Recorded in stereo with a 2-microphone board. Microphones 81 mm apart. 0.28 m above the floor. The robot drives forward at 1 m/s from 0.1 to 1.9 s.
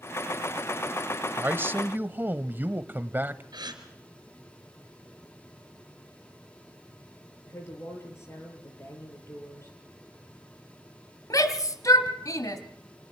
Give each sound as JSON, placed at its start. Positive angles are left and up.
{"t": 1.4, "sound": "a man speaking", "side_deg": -30, "distance_m": 0.9}
{"t": 3.5, "sound": "a gasp", "side_deg": -60, "distance_m": 3.5}
{"t": 7.5, "sound": "a woman speaking", "side_deg": 35, "distance_m": 6.5}
{"t": 11.3, "sound": "a shout", "side_deg": 45, "distance_m": 1.8}